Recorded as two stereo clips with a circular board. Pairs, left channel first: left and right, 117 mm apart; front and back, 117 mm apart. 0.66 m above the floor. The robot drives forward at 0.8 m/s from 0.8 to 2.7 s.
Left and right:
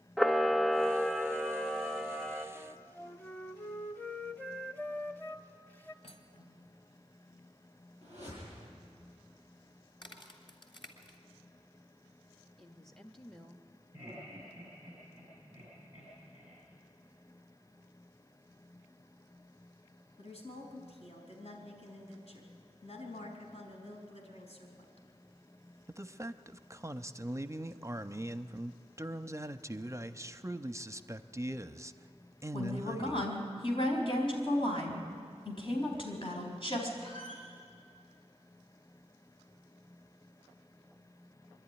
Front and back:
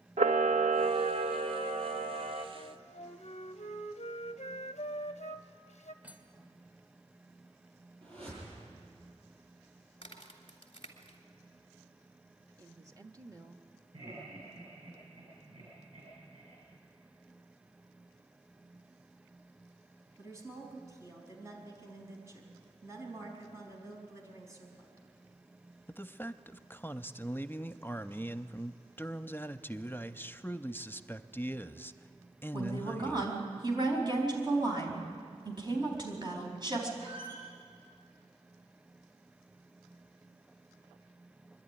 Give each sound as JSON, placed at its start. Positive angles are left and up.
{"t": 0.2, "sound": "a camera shutter", "azimuth_deg": 180, "distance_m": 0.5}
{"t": 2.5, "sound": "a flute", "azimuth_deg": 15, "distance_m": 0.8}
{"t": 6.0, "sound": "cutlery clinking", "azimuth_deg": 105, "distance_m": 1.6}
{"t": 8.0, "sound": "a whoosh", "azimuth_deg": 145, "distance_m": 8.5}
{"t": 10.0, "sound": "a crack", "azimuth_deg": 45, "distance_m": 2.5}
{"t": 12.6, "sound": "a woman speaking", "azimuth_deg": 170, "distance_m": 1.0}
{"t": 13.9, "sound": "laughter", "azimuth_deg": -170, "distance_m": 5.5}
{"t": 20.2, "sound": "a woman speaking", "azimuth_deg": 115, "distance_m": 4.5}
{"t": 25.9, "sound": "a man speaking", "azimuth_deg": -55, "distance_m": 0.5}
{"t": 32.5, "sound": "a woman speaking", "azimuth_deg": 130, "distance_m": 4.5}
{"t": 37.0, "sound": "a squeak", "azimuth_deg": 135, "distance_m": 5.0}